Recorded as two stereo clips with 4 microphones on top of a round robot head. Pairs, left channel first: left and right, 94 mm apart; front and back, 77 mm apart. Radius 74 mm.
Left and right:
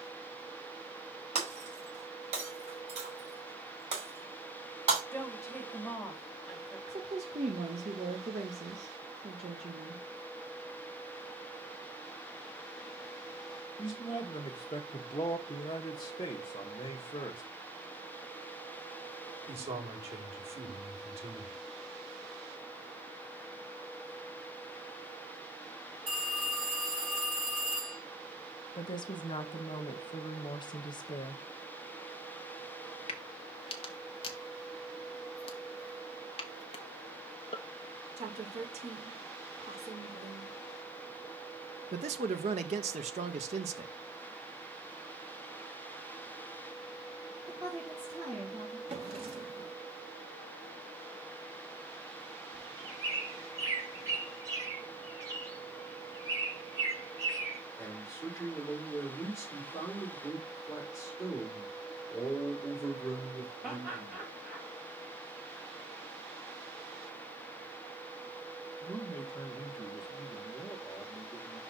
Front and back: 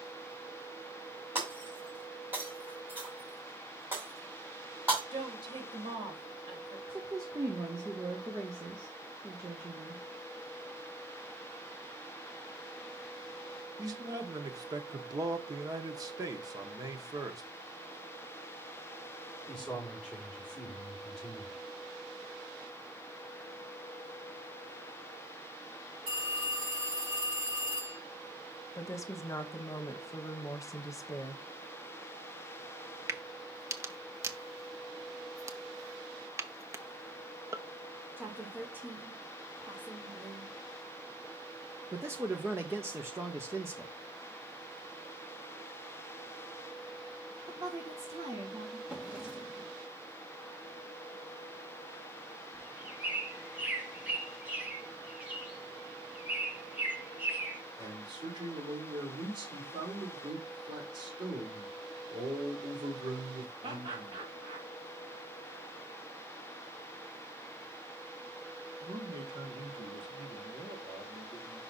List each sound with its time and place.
1.4 s breaking glass: 105° right, 2.5 m
5.1 s a woman speaking: 175° left, 3 m
6.9 s a woman speaking: 120° right, 1.1 m
13.8 s a man speaking: 140° left, 1.3 m
19.5 s a man speaking: 85° right, 2 m
26.1 s a phone ringing: 140° right, 3.5 m
28.8 s a woman speaking: 50° left, 1.0 m
33.1 s a crack: 125° left, 0.8 m
38.2 s a woman speaking: 105° right, 1.4 m
41.9 s a man speaking: 110° right, 0.8 m
47.5 s a woman speaking: 155° right, 1.9 m
48.9 s a drawer: 95° right, 1.1 m
52.5 s a bird: 115° right, 0.7 m
57.8 s a man speaking: 175° right, 3 m
63.6 s laughter: 175° right, 2 m
68.8 s a man speaking: straight behind, 1.9 m